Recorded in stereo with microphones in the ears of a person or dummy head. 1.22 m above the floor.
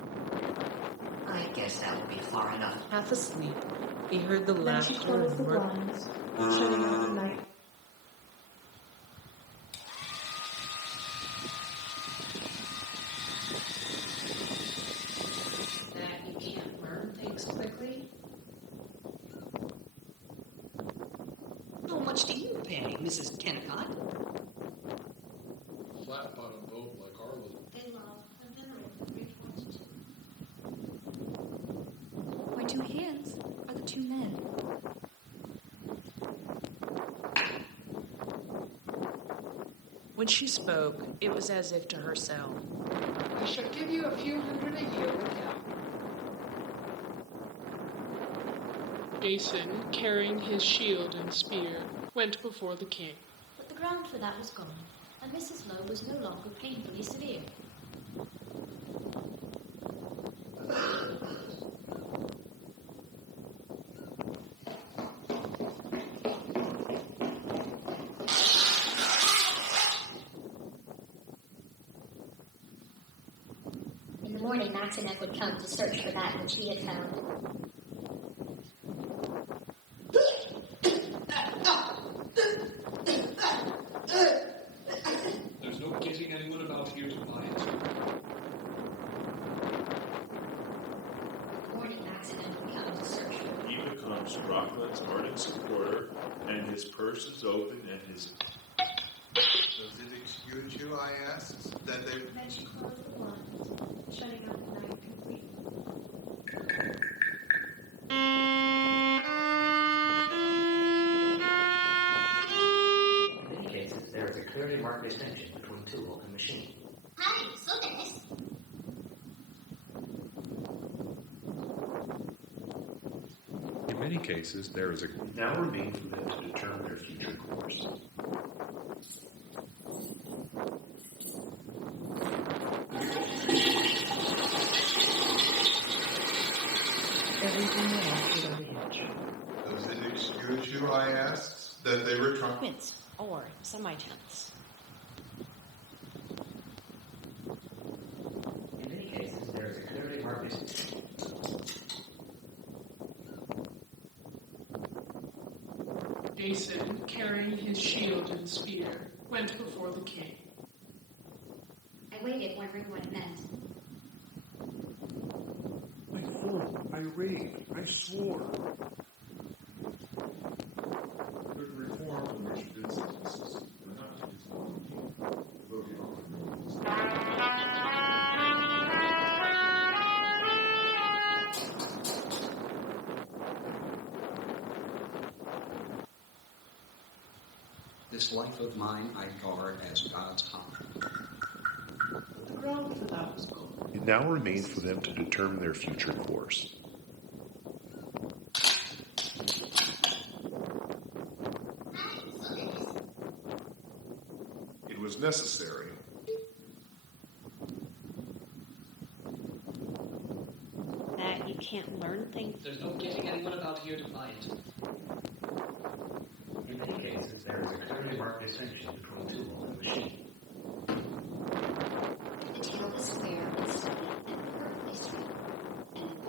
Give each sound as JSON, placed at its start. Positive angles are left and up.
{"t": 1.2, "sound": "a man speaking", "side_deg": -65, "distance_m": 3.0}
{"t": 2.9, "sound": "a woman speaking", "side_deg": -55, "distance_m": 0.6}
{"t": 4.6, "sound": "a woman speaking", "side_deg": 20, "distance_m": 0.7}
{"t": 6.4, "sound": "typing on a keyboard", "side_deg": 40, "distance_m": 1.8}
{"t": 9.7, "sound": "a hair dryer", "side_deg": 50, "distance_m": 1.1}
{"t": 15.9, "sound": "a woman speaking", "side_deg": 60, "distance_m": 4.5}
{"t": 21.9, "sound": "a man speaking", "side_deg": -35, "distance_m": 1.0}
{"t": 25.9, "sound": "a man speaking", "side_deg": 30, "distance_m": 1.5}
{"t": 27.6, "sound": "a woman speaking", "side_deg": 60, "distance_m": 4.0}
{"t": 32.5, "sound": "a woman speaking", "side_deg": -60, "distance_m": 0.7}
{"t": 37.4, "sound": "a clap", "side_deg": 20, "distance_m": 3.0}
{"t": 40.2, "sound": "a woman speaking", "side_deg": -75, "distance_m": 0.5}
{"t": 43.4, "sound": "a woman speaking", "side_deg": 5, "distance_m": 2.5}
{"t": 49.2, "sound": "a woman speaking", "side_deg": -30, "distance_m": 0.5}
{"t": 53.6, "sound": "a woman speaking", "side_deg": -70, "distance_m": 1.3}
{"t": 60.6, "sound": "a cough", "side_deg": -75, "distance_m": 1.0}
{"t": 64.3, "sound": "running footsteps", "side_deg": 20, "distance_m": 1.7}
{"t": 68.3, "sound": "a zipper", "side_deg": -70, "distance_m": 2.0}
{"t": 74.2, "sound": "a woman speaking", "side_deg": -10, "distance_m": 2.5}
{"t": 80.1, "sound": "a shout", "side_deg": -90, "distance_m": 4.0}
{"t": 85.6, "sound": "a man speaking", "side_deg": 50, "distance_m": 3.5}
{"t": 91.5, "sound": "a woman speaking", "side_deg": -40, "distance_m": 3.5}
{"t": 93.6, "sound": "a man speaking", "side_deg": 80, "distance_m": 1.4}
{"t": 98.4, "sound": "a hiss", "side_deg": 5, "distance_m": 0.9}
{"t": 99.8, "sound": "a man speaking", "side_deg": 75, "distance_m": 1.5}
{"t": 102.3, "sound": "a woman speaking", "side_deg": 80, "distance_m": 1.5}
{"t": 106.5, "sound": "tapping", "side_deg": 15, "distance_m": 0.9}
{"t": 108.1, "sound": "a violin", "side_deg": -60, "distance_m": 0.5}
{"t": 113.4, "sound": "a man speaking", "side_deg": 15, "distance_m": 4.5}
{"t": 117.2, "sound": "a woman speaking", "side_deg": -75, "distance_m": 4.0}
{"t": 123.9, "sound": "a man speaking", "side_deg": 50, "distance_m": 0.7}
{"t": 125.2, "sound": "a man speaking", "side_deg": 15, "distance_m": 2.5}
{"t": 129.0, "sound": "keys jangling", "side_deg": -5, "distance_m": 3.5}
{"t": 132.9, "sound": "a toilet flushing", "side_deg": -10, "distance_m": 3.0}
{"t": 137.4, "sound": "a woman speaking", "side_deg": -10, "distance_m": 0.8}
{"t": 139.6, "sound": "a man speaking", "side_deg": -70, "distance_m": 4.5}
{"t": 142.6, "sound": "a woman speaking", "side_deg": -30, "distance_m": 0.6}
{"t": 148.8, "sound": "a man speaking", "side_deg": -50, "distance_m": 2.0}
{"t": 150.7, "sound": "a camera shutter", "side_deg": 60, "distance_m": 5.5}
{"t": 156.4, "sound": "a woman speaking", "side_deg": -75, "distance_m": 2.5}
{"t": 162.1, "sound": "a woman speaking", "side_deg": -45, "distance_m": 4.0}
{"t": 166.1, "sound": "a man speaking", "side_deg": -5, "distance_m": 1.1}
{"t": 171.6, "sound": "a man speaking", "side_deg": -25, "distance_m": 4.5}
{"t": 176.8, "sound": "a trumpet", "side_deg": -10, "distance_m": 3.5}
{"t": 181.5, "sound": "running footsteps", "side_deg": 45, "distance_m": 5.5}
{"t": 188.1, "sound": "a man speaking", "side_deg": 70, "distance_m": 1.2}
{"t": 190.7, "sound": "tapping", "side_deg": -55, "distance_m": 4.0}
{"t": 192.3, "sound": "a woman speaking", "side_deg": -20, "distance_m": 2.5}
{"t": 193.9, "sound": "a man speaking", "side_deg": -45, "distance_m": 0.5}
{"t": 198.5, "sound": "a camera shutter", "side_deg": 25, "distance_m": 1.0}
{"t": 201.9, "sound": "a woman speaking", "side_deg": 60, "distance_m": 3.5}
{"t": 204.9, "sound": "a man speaking", "side_deg": -65, "distance_m": 1.2}
{"t": 206.3, "sound": "a cowbell", "side_deg": 25, "distance_m": 1.1}
{"t": 211.2, "sound": "a woman speaking", "side_deg": 40, "distance_m": 0.6}
{"t": 212.6, "sound": "a man speaking", "side_deg": -5, "distance_m": 5.5}
{"t": 216.7, "sound": "a man speaking", "side_deg": 15, "distance_m": 4.0}
{"t": 220.9, "sound": "a cupboard door", "side_deg": 65, "distance_m": 1.1}
{"t": 222.5, "sound": "a woman speaking", "side_deg": 40, "distance_m": 3.5}